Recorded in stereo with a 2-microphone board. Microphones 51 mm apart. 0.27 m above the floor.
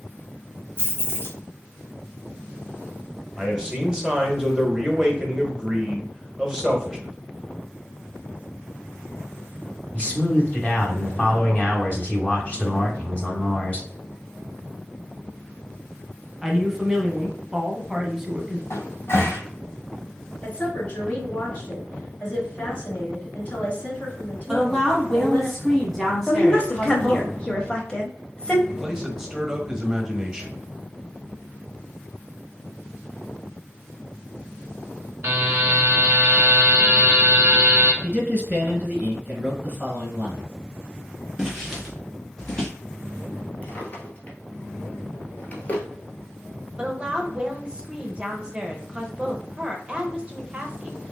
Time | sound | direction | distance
0.8 | keys jangling | 45° left (ahead or behind) | 0.9 m
3.4 | a man speaking | 15° right (ahead or behind) | 1.0 m
9.9 | a man speaking | 20° left (ahead or behind) | 1.1 m
16.4 | a man speaking | 5° right (ahead or behind) | 1.1 m
18.7 | a cupboard door | 55° left (ahead or behind) | 1.2 m
20.4 | a woman speaking | 25° left (ahead or behind) | 2.5 m
24.5 | a woman speaking | 5° left (ahead or behind) | 1.6 m
26.3 | a woman speaking | 20° left (ahead or behind) | 0.9 m
28.7 | a man speaking | 10° right (ahead or behind) | 1.0 m
35.2 | a buzzer | 50° right (ahead or behind) | 0.9 m
38.0 | a man speaking | 30° right (ahead or behind) | 1.2 m
41.4 | footsteps | 10° right (ahead or behind) | 1.5 m
43.6 | a drawer | 30° left (ahead or behind) | 1.2 m
46.8 | a woman speaking | 20° right (ahead or behind) | 0.9 m